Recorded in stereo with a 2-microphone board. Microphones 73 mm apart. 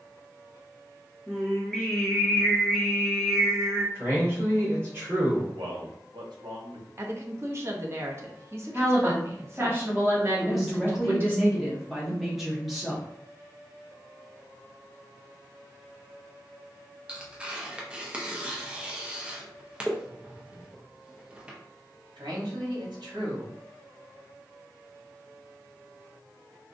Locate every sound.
1.3 s singing: 5° left (ahead or behind), 0.8 m
4.0 s a man speaking: 35° right (ahead or behind), 1.7 m
5.5 s a man speaking: 80° right, 1.0 m
7.0 s a woman speaking: 40° right (ahead or behind), 0.6 m
8.7 s a woman speaking: 30° right (ahead or behind), 1.4 m
10.4 s a woman speaking: centre (ahead or behind), 1.2 m
17.1 s tearing paper: 15° right (ahead or behind), 0.6 m
22.2 s a man speaking: 80° right, 1.1 m